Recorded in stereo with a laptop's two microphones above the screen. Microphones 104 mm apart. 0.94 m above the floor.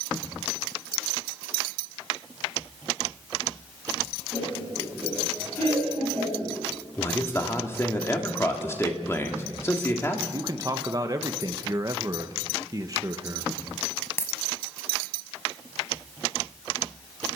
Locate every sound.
4.3 s laughter: 10° left (ahead or behind), 9.5 m; by 6.5 s 15° left (ahead or behind), 10.5 m
7.0 s a man speaking: 25° left (ahead or behind), 1.7 m
10.3 s a man speaking: 35° right (ahead or behind), 1.0 m
14.2 s a dropped coin: 20° left (ahead or behind), 1.0 m